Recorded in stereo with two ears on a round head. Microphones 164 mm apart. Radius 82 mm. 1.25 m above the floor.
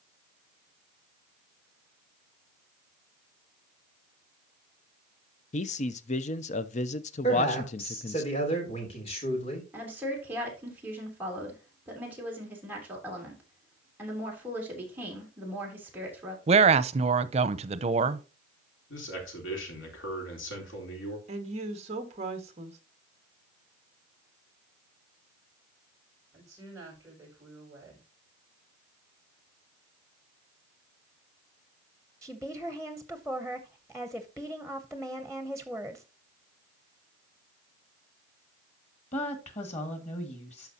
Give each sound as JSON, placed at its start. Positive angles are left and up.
{"t": 5.5, "sound": "a man speaking", "side_deg": 40, "distance_m": 0.6}
{"t": 7.2, "sound": "a man speaking", "side_deg": 35, "distance_m": 3.0}
{"t": 9.7, "sound": "a woman speaking", "side_deg": -10, "distance_m": 3.0}
{"t": 16.5, "sound": "a woman speaking", "side_deg": -35, "distance_m": 0.6}
{"t": 18.9, "sound": "a man speaking", "side_deg": 80, "distance_m": 3.5}
{"t": 21.3, "sound": "a woman speaking", "side_deg": -40, "distance_m": 1.6}
{"t": 26.3, "sound": "a woman speaking", "side_deg": -20, "distance_m": 6.5}
{"t": 32.2, "sound": "a woman speaking", "side_deg": 5, "distance_m": 0.7}
{"t": 39.1, "sound": "a woman speaking", "side_deg": 40, "distance_m": 1.8}